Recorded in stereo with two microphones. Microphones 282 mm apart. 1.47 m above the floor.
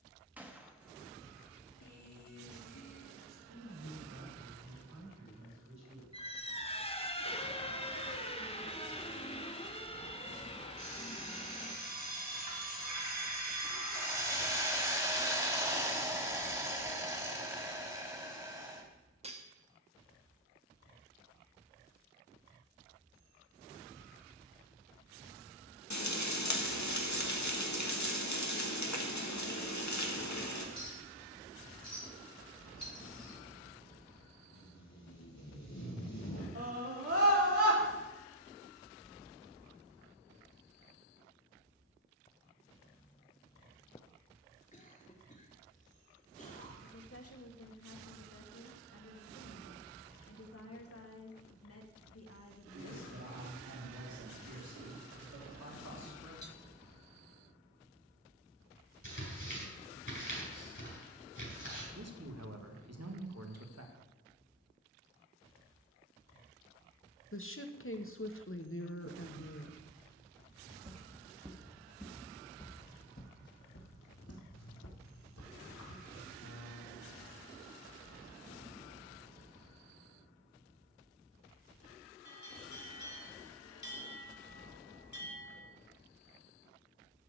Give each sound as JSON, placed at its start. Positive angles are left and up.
{"t": 0.4, "sound": "a gunshot", "side_deg": -5, "distance_m": 1.2}
{"t": 1.8, "sound": "a guitar", "side_deg": 75, "distance_m": 2.5}
{"t": 3.5, "sound": "a man speaking", "side_deg": -80, "distance_m": 7.0}
{"t": 6.1, "sound": "a squeak", "side_deg": 20, "distance_m": 0.8}
{"t": 10.8, "sound": "an alarm clock", "side_deg": -75, "distance_m": 4.0}
{"t": 13.9, "sound": "a hiss", "side_deg": -10, "distance_m": 2.0}
{"t": 19.2, "sound": "cutlery clinking", "side_deg": -20, "distance_m": 1.2}
{"t": 25.9, "sound": "frying", "side_deg": 75, "distance_m": 1.7}
{"t": 30.8, "sound": "a clink", "side_deg": -75, "distance_m": 6.0}
{"t": 34.5, "sound": "tape being pulled", "side_deg": 70, "distance_m": 3.0}
{"t": 36.5, "sound": "a scream", "side_deg": -55, "distance_m": 2.5}
{"t": 42.3, "sound": "writing", "side_deg": 20, "distance_m": 0.6}
{"t": 44.7, "sound": "a cough", "side_deg": 25, "distance_m": 3.0}
{"t": 46.8, "sound": "a woman speaking", "side_deg": 55, "distance_m": 1.4}
{"t": 52.7, "sound": "a man speaking", "side_deg": -80, "distance_m": 5.0}
{"t": 56.4, "sound": "tapping", "side_deg": 75, "distance_m": 1.1}
{"t": 59.0, "sound": "tearing paper", "side_deg": 45, "distance_m": 4.5}
{"t": 61.9, "sound": "a man speaking", "side_deg": -65, "distance_m": 1.8}
{"t": 67.3, "sound": "a woman speaking", "side_deg": 50, "distance_m": 1.2}
{"t": 70.5, "sound": "footsteps", "side_deg": -35, "distance_m": 2.5}
{"t": 76.4, "sound": "a piano", "side_deg": 55, "distance_m": 1.7}
{"t": 82.2, "sound": "a bell", "side_deg": 85, "distance_m": 2.5}